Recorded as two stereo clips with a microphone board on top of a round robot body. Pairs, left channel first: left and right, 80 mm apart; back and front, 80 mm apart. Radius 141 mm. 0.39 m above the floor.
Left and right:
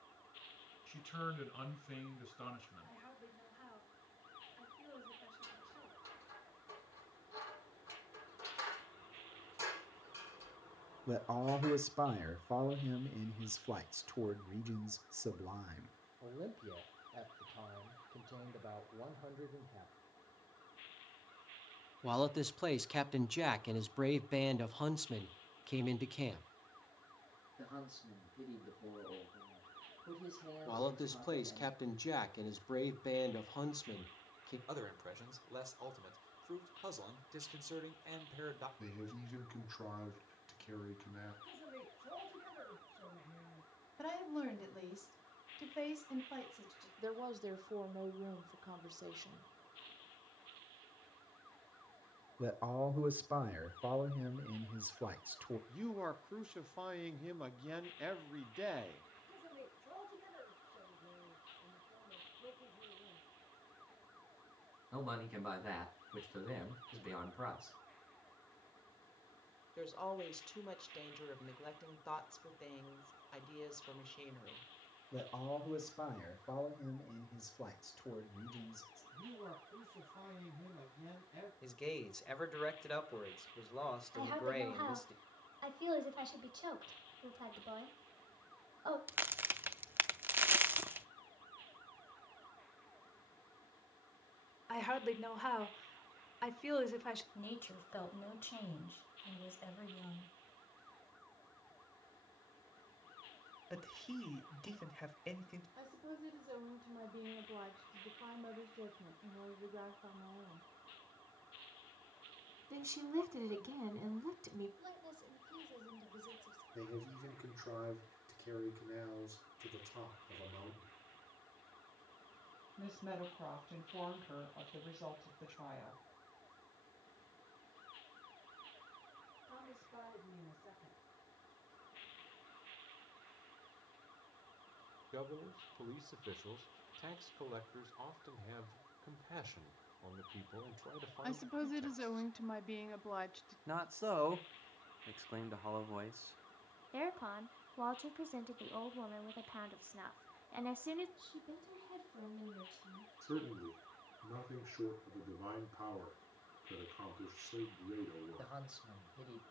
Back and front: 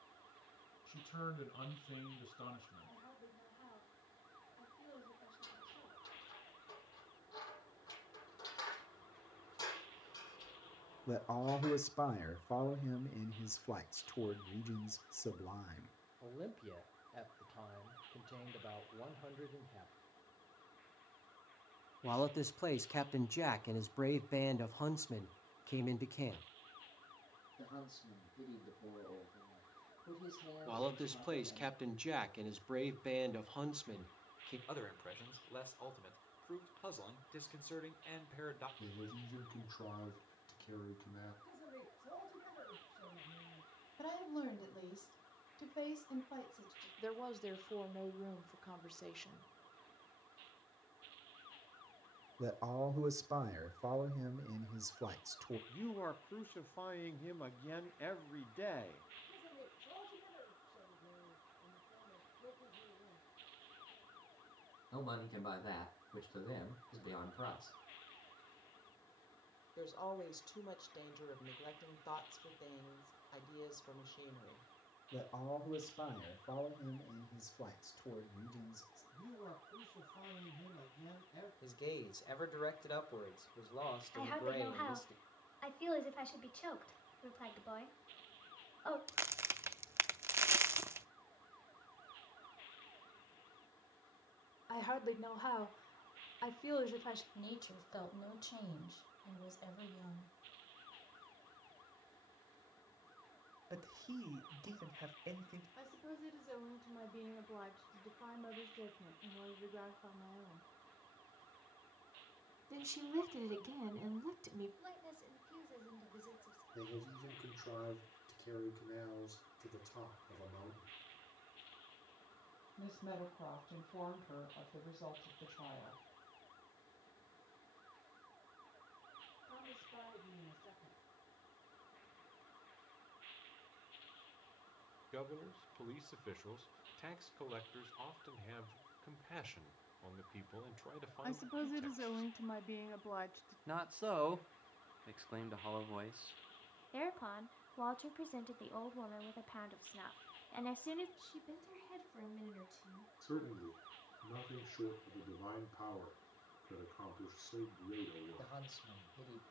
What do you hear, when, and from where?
0.9 s a man speaking: 175° left, 5.5 m
2.8 s a woman speaking: 175° right, 6 m
5.4 s scissors: 145° right, 7.5 m
11.1 s a man speaking: 135° right, 1.3 m
16.2 s a man speaking: 85° right, 1.2 m
22.0 s a man speaking: 175° right, 1.1 m
27.6 s a man speaking: 165° right, 6.5 m
30.6 s a man speaking: 75° left, 1.3 m
34.7 s a man speaking: 120° right, 2.0 m
38.8 s a man speaking: 175° right, 3 m
41.4 s a woman speaking: 150° right, 8 m
44.0 s a woman speaking: straight behind, 3.5 m
47.0 s a woman speaking: 95° right, 1.7 m
52.4 s a man speaking: 30° right, 1.5 m
55.7 s a man speaking: 155° right, 1.0 m
59.3 s a woman speaking: 150° right, 6 m
64.9 s a man speaking: 170° right, 5 m
69.8 s a woman speaking: 170° left, 2 m
75.1 s a man speaking: 170° left, 2.5 m
79.1 s a man speaking: 145° right, 4 m
81.6 s a man speaking: 175° left, 1.9 m
84.1 s a woman speaking: 110° right, 3 m
89.1 s a crack: 40° right, 0.8 m
94.7 s a woman speaking: straight behind, 1.9 m
97.3 s a woman speaking: 150° left, 2.5 m
103.7 s a man speaking: 5° left, 1.5 m
105.8 s a woman speaking: 95° right, 1.9 m
112.7 s a woman speaking: 45° right, 2 m
114.8 s a woman speaking: 70° right, 2.5 m
116.7 s a man speaking: 145° right, 8 m
122.8 s a woman speaking: 170° right, 3.5 m
129.5 s a woman speaking: 135° right, 6.5 m
135.1 s a man speaking: 80° right, 1.5 m
141.2 s a woman speaking: 170° left, 1.0 m
143.7 s a man speaking: 60° right, 1.0 m
146.9 s a woman speaking: 130° right, 1.3 m
151.2 s a woman speaking: 90° right, 4 m
153.2 s a man speaking: 140° right, 8 m
158.4 s a man speaking: 165° right, 2.5 m